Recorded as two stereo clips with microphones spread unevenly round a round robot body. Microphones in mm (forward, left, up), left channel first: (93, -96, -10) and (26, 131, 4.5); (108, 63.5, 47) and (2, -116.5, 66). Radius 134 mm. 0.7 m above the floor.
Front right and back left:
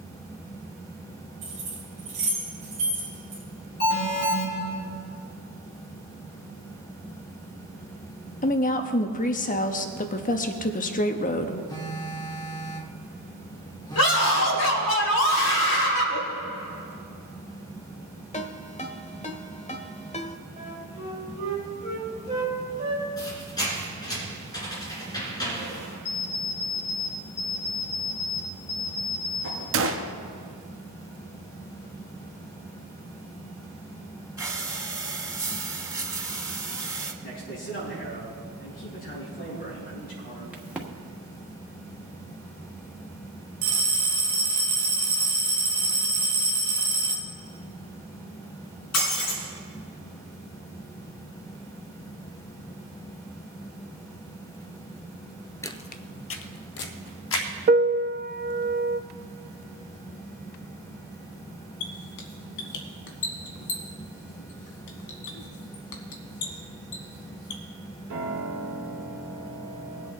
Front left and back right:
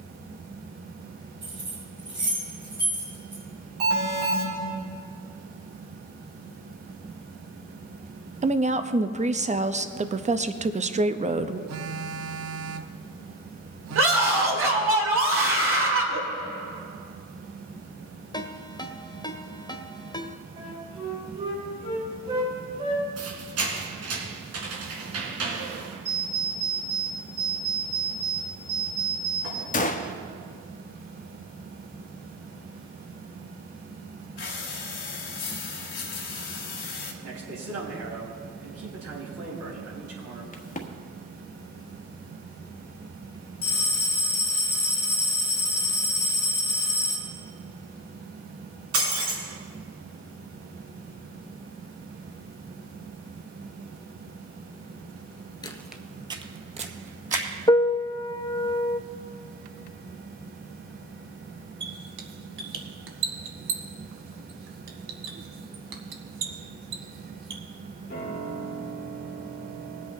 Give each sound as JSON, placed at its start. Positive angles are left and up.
{"t": 1.4, "sound": "keys jangling", "azimuth_deg": 170, "distance_m": 5.0}
{"t": 3.8, "sound": "an alarm", "azimuth_deg": -130, "distance_m": 5.0}
{"t": 8.4, "sound": "a woman speaking", "azimuth_deg": -80, "distance_m": 0.7}
{"t": 11.7, "sound": "a phone buzzing", "azimuth_deg": -150, "distance_m": 0.6}
{"t": 13.9, "sound": "a scream", "azimuth_deg": -105, "distance_m": 2.5}
{"t": 18.3, "sound": "a ringtone", "azimuth_deg": -10, "distance_m": 1.5}
{"t": 20.6, "sound": "a flute", "azimuth_deg": 170, "distance_m": 3.0}
{"t": 23.2, "sound": "a squeak", "azimuth_deg": -150, "distance_m": 3.0}
{"t": 26.1, "sound": "an alarm clock", "azimuth_deg": -115, "distance_m": 3.5}
{"t": 29.7, "sound": "a gunshot", "azimuth_deg": 95, "distance_m": 0.7}
{"t": 34.4, "sound": "breathing", "azimuth_deg": 30, "distance_m": 1.5}
{"t": 37.2, "sound": "a man speaking", "azimuth_deg": -135, "distance_m": 5.0}
{"t": 40.5, "sound": "a crack", "azimuth_deg": 20, "distance_m": 1.4}
{"t": 43.6, "sound": "a bell", "azimuth_deg": 110, "distance_m": 1.0}
{"t": 48.9, "sound": "breaking glass", "azimuth_deg": -110, "distance_m": 5.0}
{"t": 55.6, "sound": "footsteps", "azimuth_deg": 0, "distance_m": 0.7}
{"t": 57.7, "sound": "a piano", "azimuth_deg": 95, "distance_m": 0.5}
{"t": 61.8, "sound": "a squeak", "azimuth_deg": -95, "distance_m": 1.5}
{"t": 68.1, "sound": "a piano", "azimuth_deg": 115, "distance_m": 2.0}